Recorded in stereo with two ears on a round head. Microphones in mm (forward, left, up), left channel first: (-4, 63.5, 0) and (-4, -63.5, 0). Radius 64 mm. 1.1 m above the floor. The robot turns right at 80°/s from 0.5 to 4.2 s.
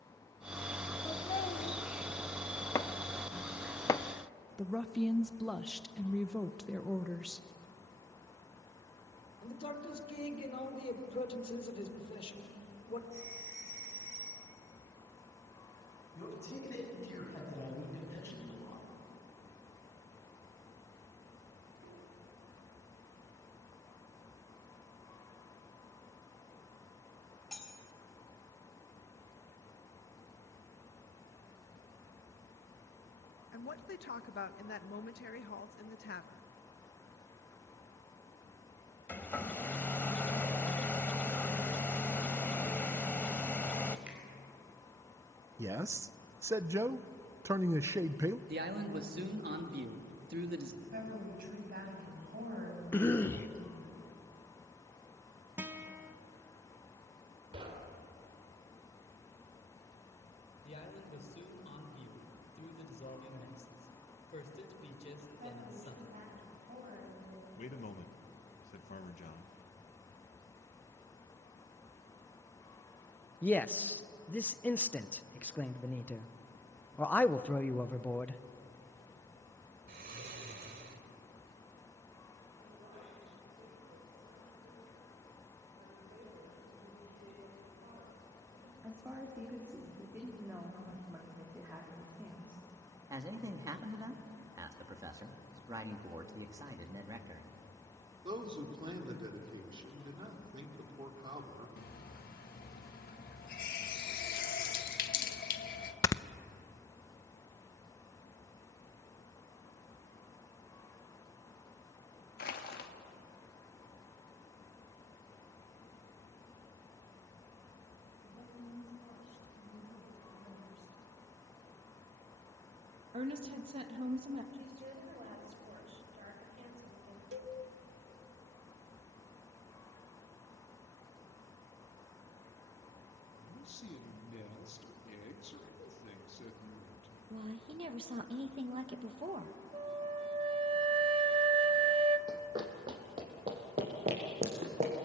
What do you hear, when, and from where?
1.1 s laughter: 15° left, 1.7 m; by 1.8 s 70° left, 1.7 m
2.8 s chopping: 20° left (ahead or behind), 0.6 m; by 4.0 s 15° left (ahead or behind), 0.6 m
4.6 s a woman speaking: 5° left (ahead or behind), 0.8 m
9.4 s a man speaking: 40° left (ahead or behind), 3 m
13.1 s a doorbell: 20° right (ahead or behind), 5.5 m
16.1 s a man speaking: 20° left (ahead or behind), 8.5 m
21.8 s tapping: 80° right, 6.5 m
27.5 s cutlery clinking: 5° left (ahead or behind), 3 m
33.5 s a woman speaking: 75° left (ahead or behind), 0.9 m
39.1 s a hair dryer: 10° left (ahead or behind), 0.9 m
44.1 s a finger snap: 5° right (ahead or behind), 5 m
45.6 s a man speaking: 20° right (ahead or behind), 0.6 m
48.5 s a man speaking: 70° right (ahead or behind), 2 m
50.8 s a woman speaking: 65° right (ahead or behind), 6.5 m
52.9 s a cough: 15° left (ahead or behind), 0.7 m
55.6 s a guitar: 15° right (ahead or behind), 1.2 m
57.5 s knocking: 35° right (ahead or behind), 3 m
60.6 s a man speaking: 45° left (ahead or behind), 4 m
65.3 s a woman speaking: 50° right (ahead or behind), 8 m
67.6 s a man speaking: 50° left (ahead or behind), 1.2 m
73.4 s a man speaking: 10° left (ahead or behind), 0.7 m
79.9 s snoring: 70° right (ahead or behind), 2 m
82.6 s a woman speaking: 40° right (ahead or behind), 5.5 m
88.8 s a woman speaking: 15° right (ahead or behind), 2.5 m
93.1 s a man speaking: 25° right (ahead or behind), 1.9 m
98.2 s a man speaking: 30° right (ahead or behind), 3 m
101.8 s a running tap: 70° left (ahead or behind), 1.4 m
106.0 s snoring: 25° left (ahead or behind), 0.5 m
112.4 s crushing: 70° left (ahead or behind), 2 m
118.2 s a woman speaking: 35° left (ahead or behind), 5.5 m
123.1 s a woman speaking: 40° right (ahead or behind), 1.7 m
124.5 s a woman speaking: 45° right (ahead or behind), 5.5 m
127.3 s a cowbell: 90° right, 2 m
133.3 s a man speaking: 45° left (ahead or behind), 2 m
137.3 s a woman speaking: 40° right (ahead or behind), 1.4 m
139.7 s a flute: 35° right (ahead or behind), 1.0 m
142.3 s running footsteps: 25° right (ahead or behind), 2 m; by 144.9 s 50° right (ahead or behind), 3.5 m